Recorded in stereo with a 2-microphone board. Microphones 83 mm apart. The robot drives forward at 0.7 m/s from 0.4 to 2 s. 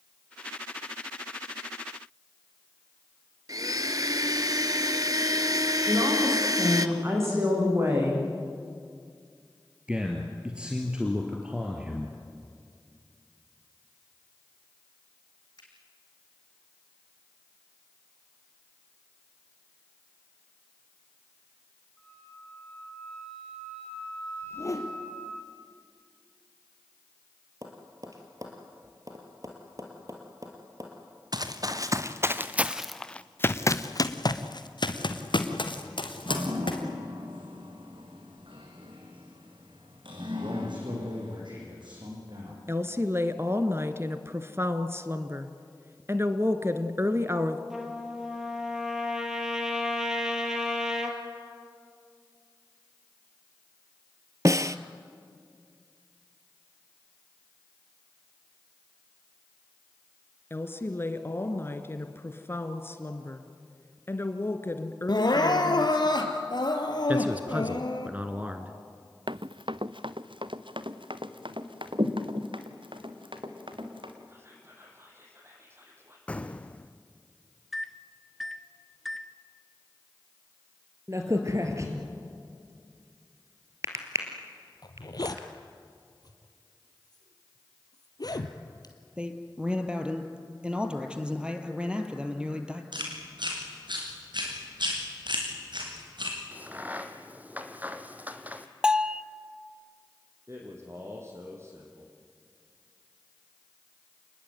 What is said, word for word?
In August came I sailed away. Again it seemed to look upon him. Elsie lay all night in a profound slumber, and awoke at an early hour. Elsie lay all night in a profound slumber, and awoke at an early hour. Jessie was puzzled, but not alarmed. Knuckle cracking. They ran about in, in all directions, and I, I ran after them and nearly died. It was all so simple.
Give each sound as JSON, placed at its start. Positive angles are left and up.
{"t": 3.5, "sound": "a blender", "side_deg": -50, "distance_m": 1.0}
{"t": 5.9, "sound": "a woman speaking", "side_deg": -35, "distance_m": 8.5}
{"t": 9.9, "sound": "a man speaking", "side_deg": -10, "distance_m": 2.5}
{"t": 15.6, "sound": "a finger snap", "side_deg": 55, "distance_m": 5.0}
{"t": 22.0, "sound": "a flute", "side_deg": 20, "distance_m": 7.5}
{"t": 24.4, "sound": "a whoosh", "side_deg": 40, "distance_m": 2.5}
{"t": 27.6, "sound": "tapping", "side_deg": -45, "distance_m": 3.5}
{"t": 31.3, "sound": "running footsteps", "side_deg": -55, "distance_m": 1.9}
{"t": 36.1, "sound": "dripping", "side_deg": -80, "distance_m": 3.5}
{"t": 40.4, "sound": "a man speaking", "side_deg": -70, "distance_m": 6.5}
{"t": 42.7, "sound": "a woman speaking", "side_deg": -30, "distance_m": 1.3}
{"t": 47.7, "sound": "a trumpet", "side_deg": -5, "distance_m": 2.5}
{"t": 54.5, "sound": "a snare drum", "side_deg": -40, "distance_m": 0.8}
{"t": 60.5, "sound": "a woman speaking", "side_deg": 30, "distance_m": 1.7}
{"t": 65.1, "sound": "crying", "side_deg": 60, "distance_m": 2.5}
{"t": 67.1, "sound": "a man speaking", "side_deg": -20, "distance_m": 1.5}
{"t": 69.3, "sound": "running footsteps", "side_deg": -80, "distance_m": 0.6}
{"t": 74.3, "sound": "whispering", "side_deg": -30, "distance_m": 5.5}
{"t": 76.3, "sound": "an explosion", "side_deg": 15, "distance_m": 1.2}
{"t": 77.7, "sound": "a microwave", "side_deg": 0, "distance_m": 1.1}
{"t": 81.1, "sound": "a crack", "side_deg": -35, "distance_m": 3.0}
{"t": 84.8, "sound": "a zipper", "side_deg": 55, "distance_m": 1.5}
{"t": 89.2, "sound": "a man speaking", "side_deg": -10, "distance_m": 2.5}
{"t": 92.9, "sound": "chewing", "side_deg": -65, "distance_m": 6.0}
{"t": 96.5, "sound": "a crack", "side_deg": -20, "distance_m": 1.5}
{"t": 98.8, "sound": "a bell", "side_deg": -10, "distance_m": 0.8}
{"t": 100.5, "sound": "a man speaking", "side_deg": -35, "distance_m": 3.5}